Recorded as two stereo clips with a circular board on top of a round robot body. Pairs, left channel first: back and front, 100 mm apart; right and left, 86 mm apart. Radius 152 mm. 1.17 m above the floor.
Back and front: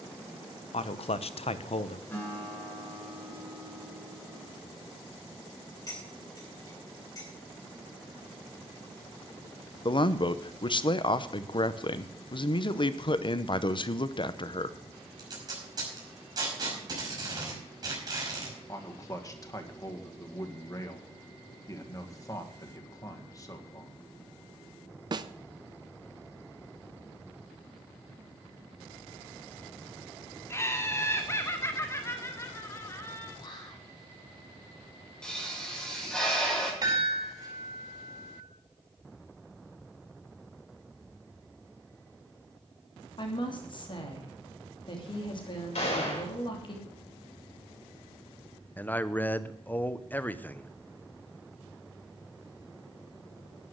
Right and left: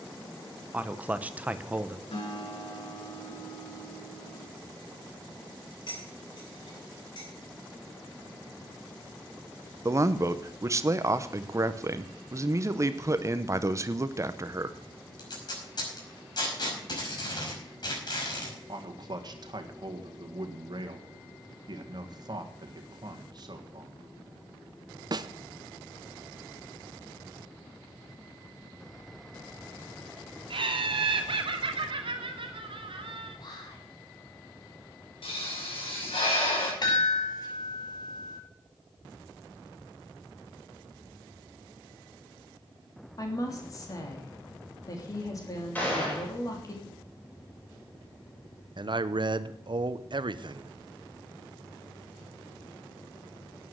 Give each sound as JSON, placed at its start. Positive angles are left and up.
{"t": 0.7, "sound": "a man speaking", "azimuth_deg": 165, "distance_m": 0.8}
{"t": 2.1, "sound": "a guitar", "azimuth_deg": -110, "distance_m": 6.5}
{"t": 5.9, "sound": "cutlery clinking", "azimuth_deg": -125, "distance_m": 7.5}
{"t": 9.8, "sound": "a man speaking", "azimuth_deg": 145, "distance_m": 0.9}
{"t": 15.2, "sound": "tape being pulled", "azimuth_deg": -55, "distance_m": 5.5}
{"t": 18.7, "sound": "a man speaking", "azimuth_deg": 125, "distance_m": 1.9}
{"t": 25.1, "sound": "a snare drum", "azimuth_deg": 50, "distance_m": 0.7}
{"t": 30.5, "sound": "laughter", "azimuth_deg": 115, "distance_m": 2.0}
{"t": 33.4, "sound": "whispering", "azimuth_deg": -130, "distance_m": 1.6}
{"t": 35.2, "sound": "a pop", "azimuth_deg": -100, "distance_m": 6.5}
{"t": 36.8, "sound": "a chime", "azimuth_deg": -50, "distance_m": 8.0}
{"t": 43.2, "sound": "a woman speaking", "azimuth_deg": -140, "distance_m": 3.0}
{"t": 45.8, "sound": "a gunshot", "azimuth_deg": -165, "distance_m": 5.5}
{"t": 48.8, "sound": "a man speaking", "azimuth_deg": 110, "distance_m": 0.9}